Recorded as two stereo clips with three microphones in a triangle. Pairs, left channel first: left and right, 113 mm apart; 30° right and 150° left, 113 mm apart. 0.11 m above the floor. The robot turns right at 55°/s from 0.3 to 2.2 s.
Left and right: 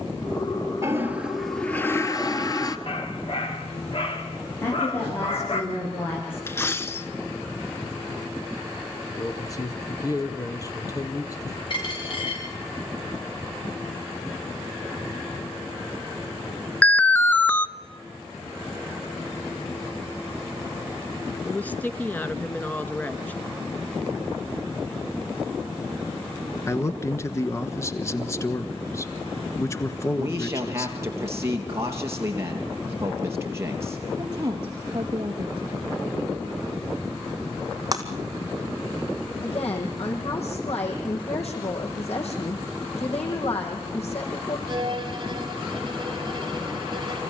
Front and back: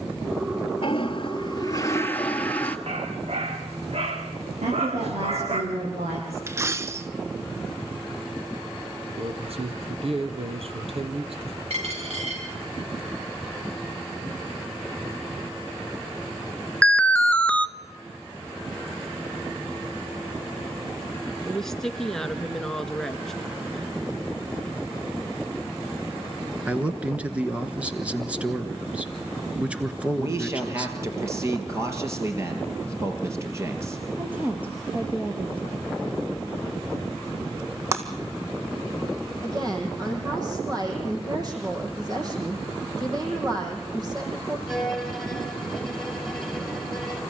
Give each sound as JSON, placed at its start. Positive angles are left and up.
{"t": 0.8, "sound": "a toilet flushing", "azimuth_deg": -35, "distance_m": 1.3}
{"t": 2.9, "sound": "a dog barking", "azimuth_deg": 130, "distance_m": 3.0}
{"t": 4.6, "sound": "a woman speaking", "azimuth_deg": 160, "distance_m": 7.5}
{"t": 6.5, "sound": "a dropped coin", "azimuth_deg": 125, "distance_m": 0.8}
{"t": 9.2, "sound": "a man speaking", "azimuth_deg": 145, "distance_m": 2.5}
{"t": 11.7, "sound": "a dropped coin", "azimuth_deg": 130, "distance_m": 6.5}
{"t": 16.8, "sound": "an alarm", "azimuth_deg": 35, "distance_m": 0.8}
{"t": 21.5, "sound": "a woman speaking", "azimuth_deg": 50, "distance_m": 1.1}
{"t": 26.7, "sound": "a man speaking", "azimuth_deg": 90, "distance_m": 1.2}
{"t": 30.2, "sound": "a man speaking", "azimuth_deg": -150, "distance_m": 3.0}
{"t": 34.2, "sound": "a woman speaking", "azimuth_deg": -135, "distance_m": 2.5}
{"t": 37.9, "sound": "breaking glass", "azimuth_deg": -145, "distance_m": 2.0}
{"t": 39.4, "sound": "a woman speaking", "azimuth_deg": 100, "distance_m": 6.0}
{"t": 44.7, "sound": "a violin", "azimuth_deg": -115, "distance_m": 2.5}